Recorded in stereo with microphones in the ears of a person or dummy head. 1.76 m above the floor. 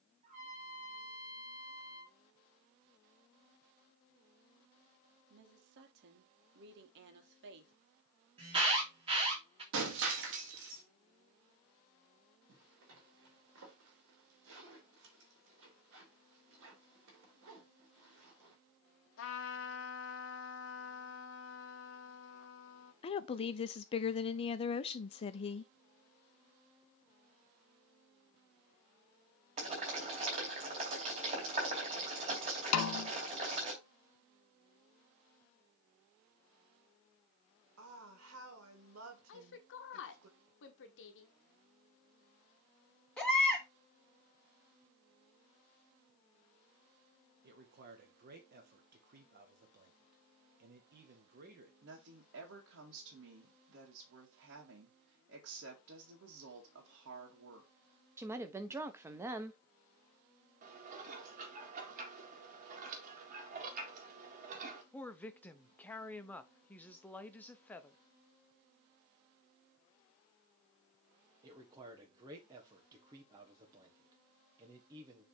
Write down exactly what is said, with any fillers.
Missus Sutton, reading Anna's face. I don't believe this is bigger than any other ocean, said he. Ah, how I loved him. I forgot, whimpered Davy. It required a great effort to creep out of the blanket, and an even greater... Nothing ever comes to me that is worth having, except as the result of hard work. She might have been drunk from them. Poor victim, carry him up. He's as light as a feather. It required a great effort to creep out of the blanket, and it even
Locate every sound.
0.2 s a trumpet: 35° right (ahead or behind), 2.5 m
5.3 s a woman speaking: 65° right (ahead or behind), 1.6 m
8.4 s an alarm: 30° right (ahead or behind), 2 m
9.7 s breaking glass: 60° right (ahead or behind), 2 m
12.5 s a zipper: 65° right (ahead or behind), 3 m
19.2 s a trumpet: 70° left (ahead or behind), 1.0 m
23.0 s a woman speaking: 30° left (ahead or behind), 0.5 m
29.6 s boiling: 35° right (ahead or behind), 3 m
32.7 s a snare drum: 85° left, 0.6 m
37.8 s a woman speaking: 85° right, 2 m
39.3 s a woman speaking: 65° left (ahead or behind), 1.2 m
43.2 s a baby crying: 5° left (ahead or behind), 2 m
47.4 s a man speaking: 50° right (ahead or behind), 1.2 m
51.8 s a woman speaking: 70° right (ahead or behind), 1.9 m
58.2 s a woman speaking: 10° right (ahead or behind), 0.9 m
60.6 s dishes clattering: 40° right (ahead or behind), 1.8 m
64.9 s a woman speaking: 10° left (ahead or behind), 0.7 m
71.4 s a man speaking: 20° right (ahead or behind), 1.1 m